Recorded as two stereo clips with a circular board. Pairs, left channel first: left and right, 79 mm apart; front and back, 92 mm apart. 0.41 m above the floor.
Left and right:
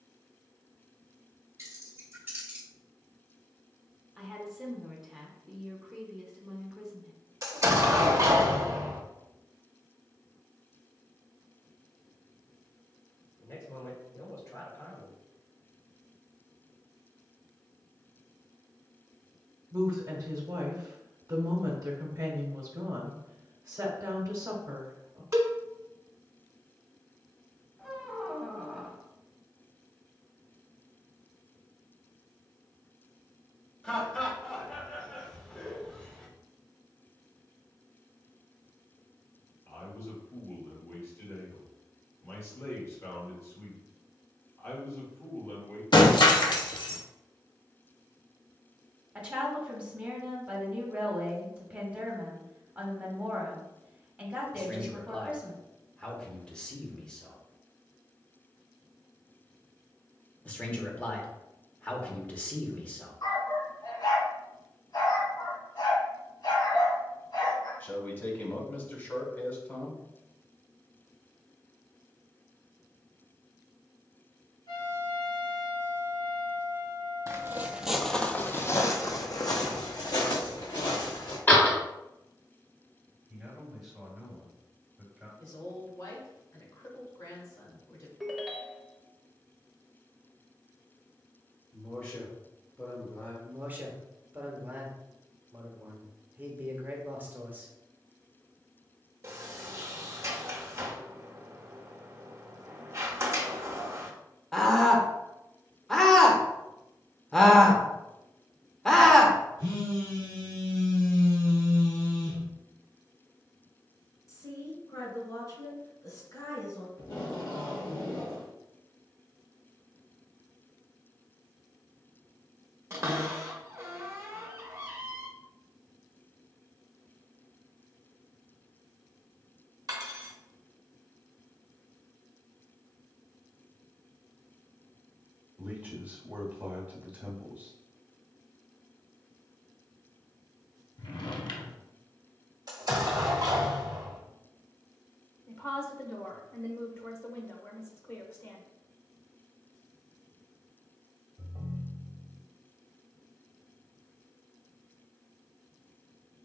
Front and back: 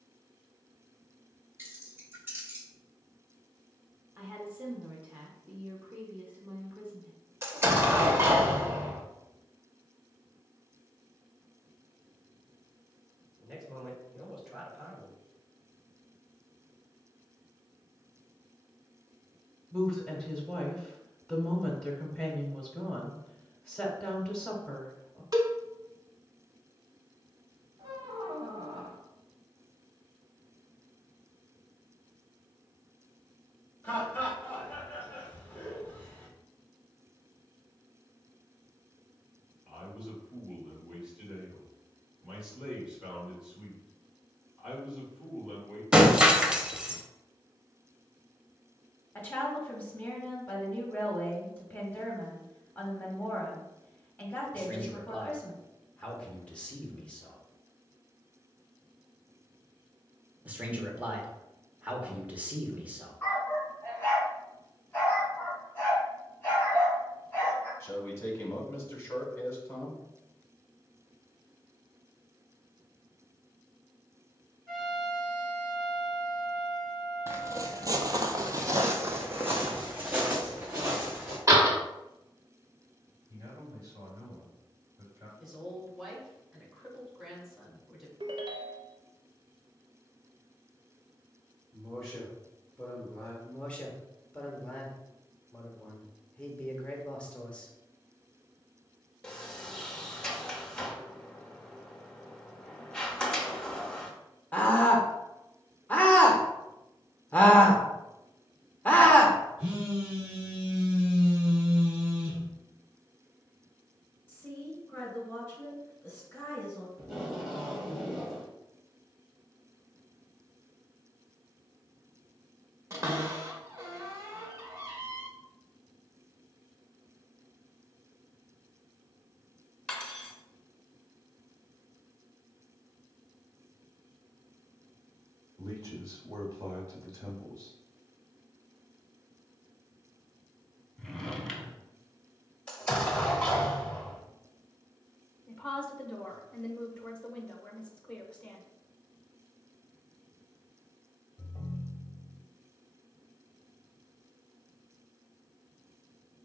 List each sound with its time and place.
1.6 s keys jangling: 125° right, 1.2 m; by 2.7 s 150° right, 0.8 m
4.2 s a woman speaking: 160° right, 0.8 m
7.4 s an explosion: 125° right, 0.6 m
13.4 s a man speaking: 95° left, 1.5 m
19.7 s a woman speaking: 75° right, 1.1 m
25.3 s a cowbell: 140° right, 0.9 m
27.8 s a squeak: 175° left, 0.9 m
33.8 s laughter: 25° left, 1.1 m
39.7 s a man speaking: 100° left, 1.7 m
45.9 s breaking glass: 100° left, 0.6 m
49.1 s a woman speaking: 35° right, 1.0 m
54.5 s a man speaking: 45° left, 1.1 m
60.5 s a man speaking: 130° left, 0.9 m
63.2 s a dog barking: 70° left, 1.9 m
67.8 s a man speaking: 45° left, 1.1 m
74.7 s a trumpet: 85° left, 1.7 m
77.3 s footsteps: 125° right, 0.6 m; by 81.4 s 105° left, 2.0 m
81.5 s a door slam: 140° left, 1.2 m
83.3 s a man speaking: straight behind, 1.8 m
85.4 s a woman speaking: 95° left, 1.8 m
88.2 s a ringtone: straight behind, 0.5 m
91.7 s a man speaking: 85° left, 1.3 m
93.4 s a man speaking: 60° right, 0.8 m
99.2 s a sliding door: 75° right, 0.6 m
104.5 s a scream: 20° left, 0.8 m
109.6 s a phone buzzing: 105° left, 2 m
114.3 s a woman speaking: 65° left, 2 m
117.0 s tape being pulled: 95° left, 1.6 m
122.9 s a cupboard door: 135° right, 0.8 m
129.9 s cutlery clinking: 75° right, 0.8 m
135.6 s a man speaking: 155° right, 1.3 m
141.0 s a drawer: 85° left, 0.7 m
142.7 s an explosion: 75° right, 0.9 m
145.5 s a woman speaking: 70° left, 1.1 m
151.4 s a ringtone: 55° right, 0.7 m